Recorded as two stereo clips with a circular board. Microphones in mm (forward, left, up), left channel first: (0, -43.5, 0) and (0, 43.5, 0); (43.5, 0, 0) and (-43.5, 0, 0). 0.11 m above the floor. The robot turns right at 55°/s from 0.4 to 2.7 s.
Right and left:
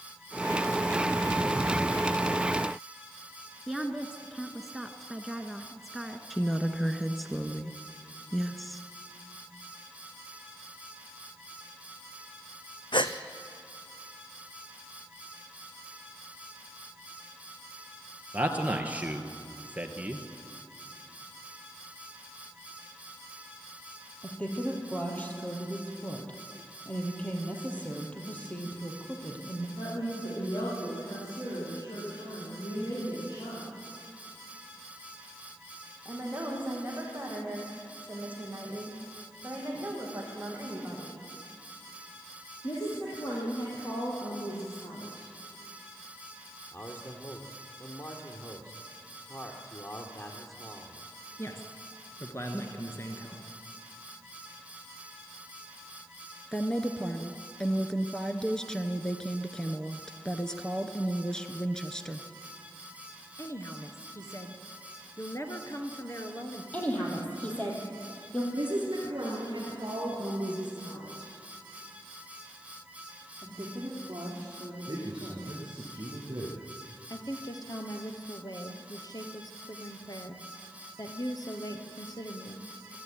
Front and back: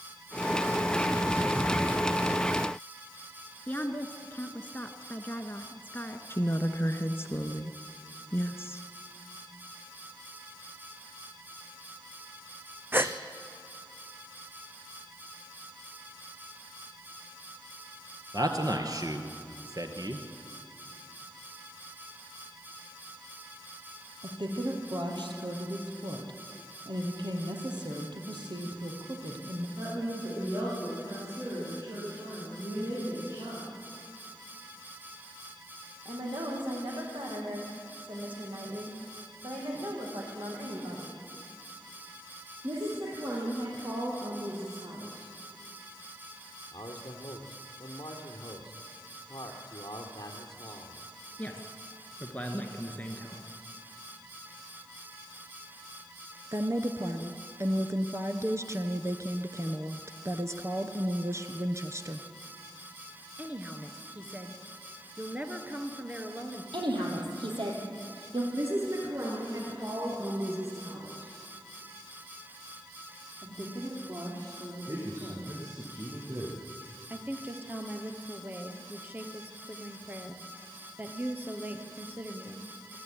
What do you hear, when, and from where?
3.7 s a woman speaking: 5° left, 1.1 m
6.3 s a woman speaking: straight ahead, 1.1 m
12.9 s a gasp: 115° right, 1.1 m
18.3 s a man speaking: 160° left, 2 m
24.2 s a woman speaking: 160° right, 3.5 m
29.8 s a woman speaking: 125° right, 8.5 m
36.0 s a woman speaking: 165° left, 6 m
42.6 s a woman speaking: 135° right, 4 m
46.7 s a man speaking: 35° right, 3 m
51.4 s a woman speaking: 60° right, 1.8 m
56.5 s a woman speaking: 165° right, 1.2 m
63.4 s a woman speaking: 120° right, 2.0 m
66.7 s a woman speaking: 165° right, 5 m
68.5 s a woman speaking: 125° left, 8 m
73.4 s a woman speaking: 140° left, 4.5 m
74.9 s a man speaking: 125° left, 8.5 m
77.1 s a woman speaking: 115° right, 2.5 m